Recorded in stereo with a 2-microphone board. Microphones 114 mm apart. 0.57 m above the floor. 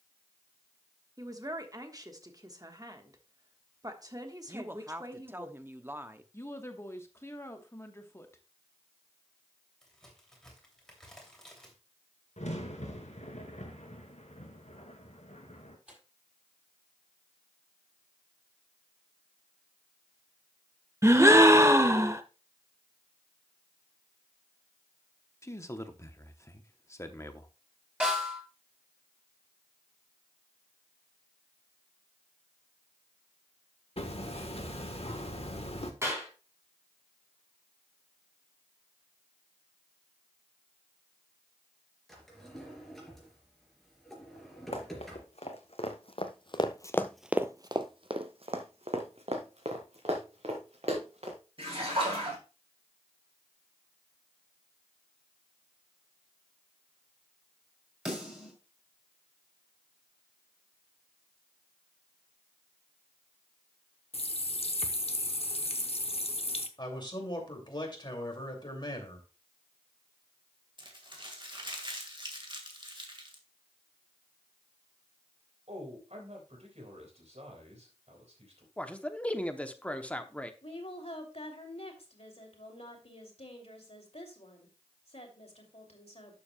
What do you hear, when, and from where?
1.2 s a man speaking: 30° right (ahead or behind), 1.2 m
4.5 s a woman speaking: 20° right (ahead or behind), 0.7 m
6.3 s a woman speaking: 20° left (ahead or behind), 1.1 m
9.8 s a crack: 5° left (ahead or behind), 2.5 m
12.4 s a crack: 80° left, 2 m
15.9 s tearing paper: 10° right (ahead or behind), 6 m
21.0 s a gasp: 25° right (ahead or behind), 0.7 m
25.4 s a man speaking: 25° left (ahead or behind), 0.9 m
28.0 s a snare drum: 10° right (ahead or behind), 6 m
34.0 s hammering: 60° left (ahead or behind), 1.3 m
36.0 s a clap: 25° right (ahead or behind), 4 m
42.1 s a drawer: centre (ahead or behind), 3.5 m
44.7 s running footsteps: 65° left (ahead or behind), 2 m; by 51.4 s 65° right (ahead or behind), 3.5 m
51.6 s a splash: 50° right (ahead or behind), 6 m
58.0 s a snare drum: 5° right (ahead or behind), 6 m
64.1 s a running tap: 60° left (ahead or behind), 0.9 m
66.8 s a man speaking: 40° left (ahead or behind), 2.5 m
70.8 s crumpling: 45° right (ahead or behind), 1.9 m
75.7 s a man speaking: 70° right (ahead or behind), 3.5 m
78.8 s a man speaking: 10° left (ahead or behind), 0.8 m
80.6 s a woman speaking: 60° left (ahead or behind), 2.5 m